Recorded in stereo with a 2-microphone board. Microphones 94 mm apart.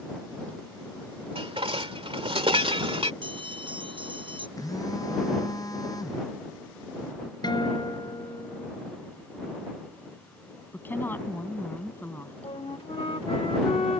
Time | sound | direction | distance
1.4 | dishes clattering | 80° right | ?
3.2 | a bell | 60° right (ahead or behind) | ?
4.6 | a phone buzzing | 40° left (ahead or behind) | ?
7.4 | a guitar | 50° left (ahead or behind) | ?
10.7 | a woman speaking | 20° left (ahead or behind) | ?
12.4 | a flute | 75° left (ahead or behind) | ?